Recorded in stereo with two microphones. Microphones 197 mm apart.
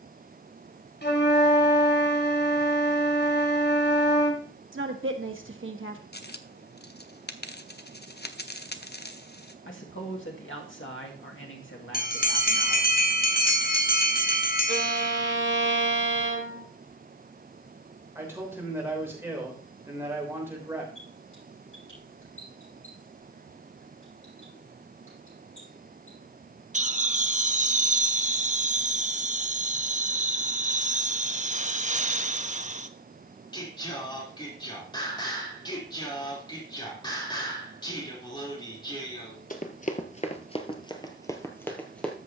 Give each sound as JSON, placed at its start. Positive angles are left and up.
{"t": 1.0, "sound": "a flute", "side_deg": 55, "distance_m": 1.5}
{"t": 4.7, "sound": "a woman speaking", "side_deg": -75, "distance_m": 1.5}
{"t": 6.1, "sound": "a dropped coin", "side_deg": 50, "distance_m": 0.6}
{"t": 9.7, "sound": "a man speaking", "side_deg": 70, "distance_m": 2.0}
{"t": 11.9, "sound": "a bell", "side_deg": 45, "distance_m": 1.3}
{"t": 14.7, "sound": "a violin", "side_deg": -65, "distance_m": 2.0}
{"t": 18.1, "sound": "a man speaking", "side_deg": -10, "distance_m": 3.0}
{"t": 20.9, "sound": "a squeak", "side_deg": 75, "distance_m": 8.0}
{"t": 26.7, "sound": "laughter", "side_deg": -35, "distance_m": 0.9}
{"t": 33.5, "sound": "singing", "side_deg": 20, "distance_m": 3.5}
{"t": 39.5, "sound": "running footsteps", "side_deg": 40, "distance_m": 1.3}